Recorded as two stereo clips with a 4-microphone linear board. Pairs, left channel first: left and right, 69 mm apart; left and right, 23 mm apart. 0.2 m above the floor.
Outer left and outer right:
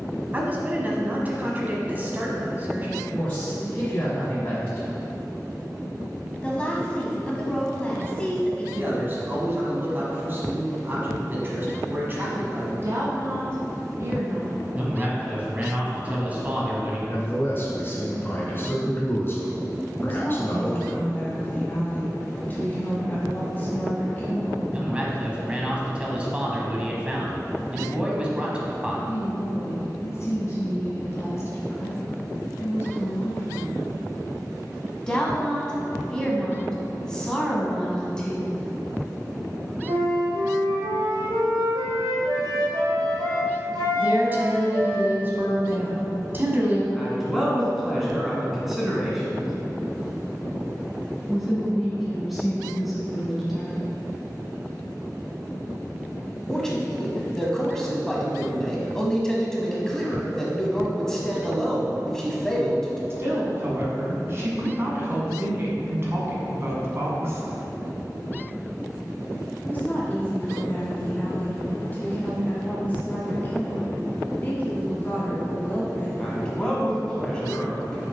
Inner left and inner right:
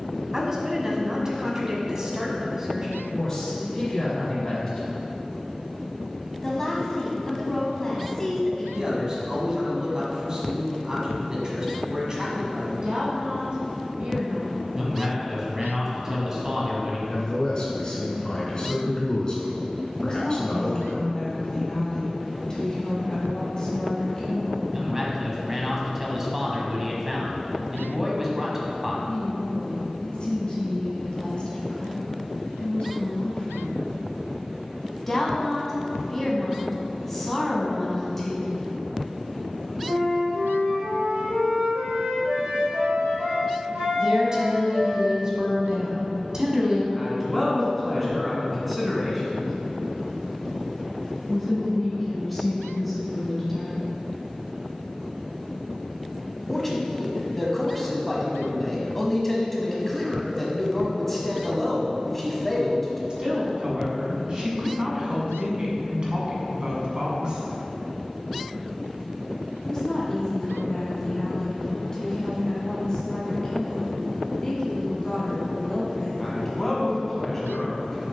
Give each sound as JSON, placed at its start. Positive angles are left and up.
{"t": 0.3, "sound": "a woman speaking", "side_deg": -25, "distance_m": 1.1}
{"t": 3.2, "sound": "a man speaking", "side_deg": 20, "distance_m": 1.6}
{"t": 6.4, "sound": "a woman speaking", "side_deg": 20, "distance_m": 1.0}
{"t": 8.7, "sound": "a man speaking", "side_deg": -30, "distance_m": 1.3}
{"t": 12.8, "sound": "a woman speaking", "side_deg": -40, "distance_m": 1.5}
{"t": 14.8, "sound": "a man speaking", "side_deg": -25, "distance_m": 1.3}
{"t": 17.1, "sound": "a man speaking", "side_deg": 35, "distance_m": 1.9}
{"t": 20.0, "sound": "a woman speaking", "side_deg": 30, "distance_m": 1.7}
{"t": 24.7, "sound": "a man speaking", "side_deg": -15, "distance_m": 1.0}
{"t": 29.1, "sound": "a woman speaking", "side_deg": 45, "distance_m": 1.9}
{"t": 35.1, "sound": "a woman speaking", "side_deg": 10, "distance_m": 1.3}
{"t": 39.9, "sound": "a flute", "side_deg": -85, "distance_m": 1.7}
{"t": 44.0, "sound": "a woman speaking", "side_deg": -30, "distance_m": 1.1}
{"t": 47.0, "sound": "a man speaking", "side_deg": -5, "distance_m": 1.9}
{"t": 51.3, "sound": "a woman speaking", "side_deg": 0, "distance_m": 1.2}
{"t": 56.5, "sound": "a man speaking", "side_deg": 5, "distance_m": 1.1}
{"t": 63.1, "sound": "a woman speaking", "side_deg": -40, "distance_m": 1.4}
{"t": 69.6, "sound": "a woman speaking", "side_deg": 25, "distance_m": 2.0}
{"t": 76.2, "sound": "a man speaking", "side_deg": 15, "distance_m": 1.3}